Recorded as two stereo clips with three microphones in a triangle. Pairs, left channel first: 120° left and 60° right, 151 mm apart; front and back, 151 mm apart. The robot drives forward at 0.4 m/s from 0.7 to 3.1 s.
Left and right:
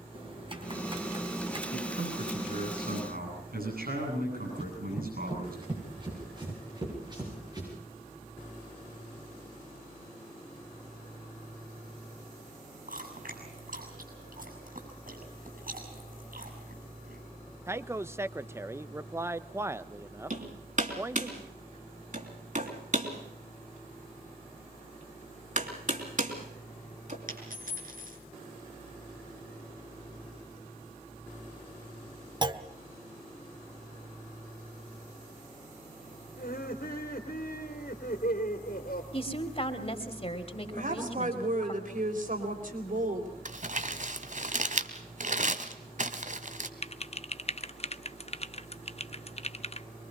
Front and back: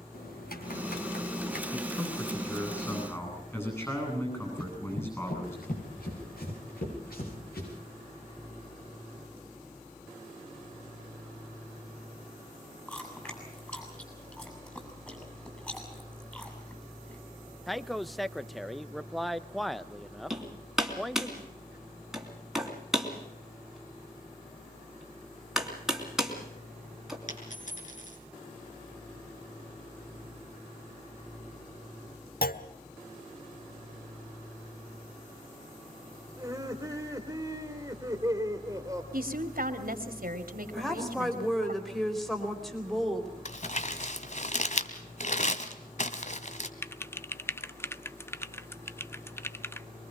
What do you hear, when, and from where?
0.1 s typing on a keyboard: 5° right, 4 m
1.7 s a man speaking: 70° right, 10 m; by 5.6 s 75° right, 9.5 m
4.6 s running footsteps: 5° right, 9 m; by 7.7 s 5° left, 10.5 m
12.9 s chewing: 80° right, 7 m
17.7 s a man speaking: 90° right, 0.7 m
20.3 s hammering: 95° right, 3 m
27.3 s a dropped coin: 35° right, 7 m
32.4 s a clunk: straight ahead, 1.1 m
36.4 s laughter: 110° left, 2.5 m
39.1 s a woman speaking: 170° left, 3 m
40.7 s a woman speaking: 90° right, 4 m
43.5 s crumpling: 30° right, 1.5 m
46.8 s typing on a keyboard: 70° left, 0.6 m